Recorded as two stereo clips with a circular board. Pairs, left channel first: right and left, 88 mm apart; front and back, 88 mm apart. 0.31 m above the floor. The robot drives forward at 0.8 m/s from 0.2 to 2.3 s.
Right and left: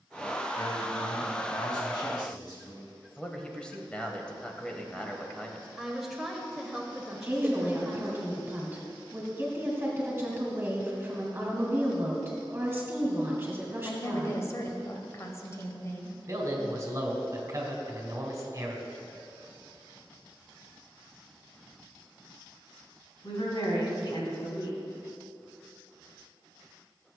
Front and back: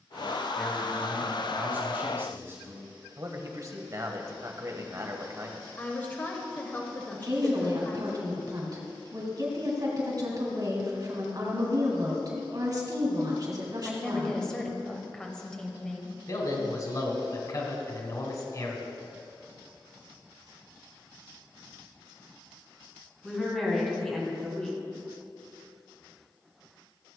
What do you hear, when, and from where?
0.6 s a man speaking: 95° right, 3 m; by 2.9 s 120° right, 3.5 m
3.2 s a man speaking: 165° right, 1.2 m
5.8 s a woman speaking: 10° left, 0.9 m
7.1 s a woman speaking: 150° left, 2.5 m
13.8 s a woman speaking: 75° right, 1.1 m
16.3 s a man speaking: 40° left, 2.0 m
23.2 s a woman speaking: 80° right, 2.5 m